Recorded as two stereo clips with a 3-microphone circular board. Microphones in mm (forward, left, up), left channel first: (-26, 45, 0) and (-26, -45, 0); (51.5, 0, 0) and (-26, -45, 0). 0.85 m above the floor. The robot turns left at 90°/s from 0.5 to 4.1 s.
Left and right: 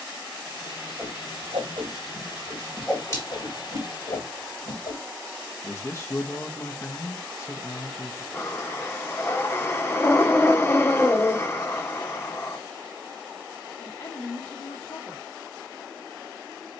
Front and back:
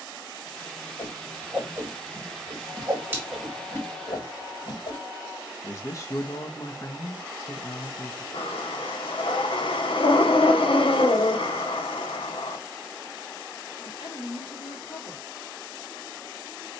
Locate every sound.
1.0 s a whoosh: 20° right, 3.5 m; by 5.0 s 60° left, 3.5 m
5.6 s a man speaking: 55° left, 1.0 m
8.3 s breathing: 30° left, 1.3 m
13.8 s a woman speaking: 70° left, 2 m